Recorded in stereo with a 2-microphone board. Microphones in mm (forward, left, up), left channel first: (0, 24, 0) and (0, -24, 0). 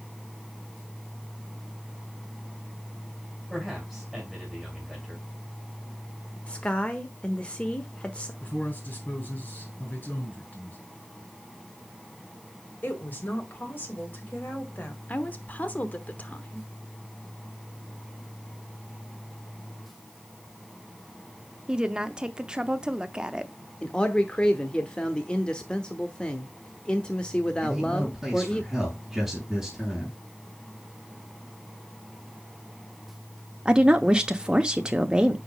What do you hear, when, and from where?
3.5 s a man speaking: 5° right (ahead or behind), 4 m
6.5 s a woman speaking: 25° left (ahead or behind), 1.1 m
8.4 s a man speaking: 40° left (ahead or behind), 6 m
12.8 s a woman speaking: 45° left (ahead or behind), 2.5 m
15.1 s a woman speaking: 35° left (ahead or behind), 1.1 m
21.7 s a woman speaking: 20° right (ahead or behind), 0.7 m
23.8 s a man speaking: 20° left (ahead or behind), 0.8 m
27.6 s a man speaking: 5° right (ahead or behind), 5 m
33.6 s a woman speaking: 20° right (ahead or behind), 0.8 m